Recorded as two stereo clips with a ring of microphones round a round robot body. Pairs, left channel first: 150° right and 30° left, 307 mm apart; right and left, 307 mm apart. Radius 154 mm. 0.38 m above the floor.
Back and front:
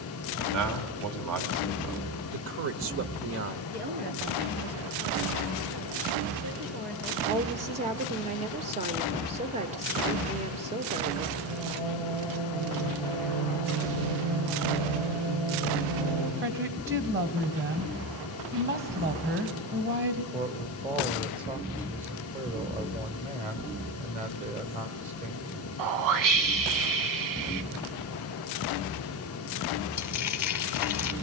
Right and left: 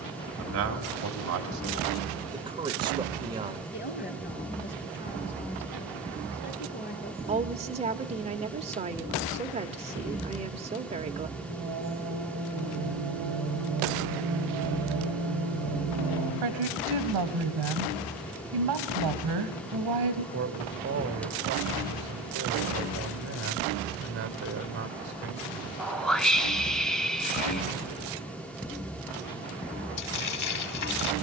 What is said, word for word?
No, wasn't like The current swept me on. Oh, Missus Aberdeen, I never saw you. I'm so glad to see you. I am so very glad. Frederick did love her then. He must love her, and why did he... Or Paul is talking to a young man, and that they are not distinct. Oh, shh.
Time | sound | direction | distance
0.4 | a man speaking | 50° left | 3 m
2.3 | a man speaking | 20° left | 1.3 m
3.7 | a woman speaking | 30° right | 5 m
7.3 | a woman speaking | 55° left | 1.1 m
11.4 | singing | 35° left | 9 m
16.4 | a woman speaking | 80° left | 2 m
20.3 | a man speaking | 80° left | 1.7 m
25.8 | a whoosh | straight ahead | 0.8 m
30.0 | frying | 125° right | 1.8 m